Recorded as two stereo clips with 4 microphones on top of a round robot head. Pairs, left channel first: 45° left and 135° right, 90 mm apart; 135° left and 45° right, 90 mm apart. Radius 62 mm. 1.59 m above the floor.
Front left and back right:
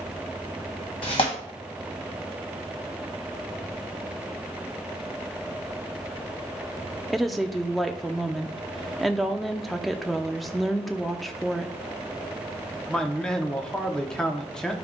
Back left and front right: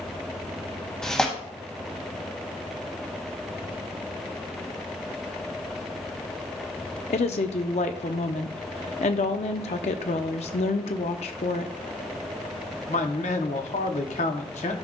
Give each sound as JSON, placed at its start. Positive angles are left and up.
{"t": 1.0, "sound": "tearing paper", "azimuth_deg": 55, "distance_m": 1.7}
{"t": 7.1, "sound": "a woman speaking", "azimuth_deg": 135, "distance_m": 0.8}
{"t": 12.9, "sound": "a man speaking", "azimuth_deg": 125, "distance_m": 1.0}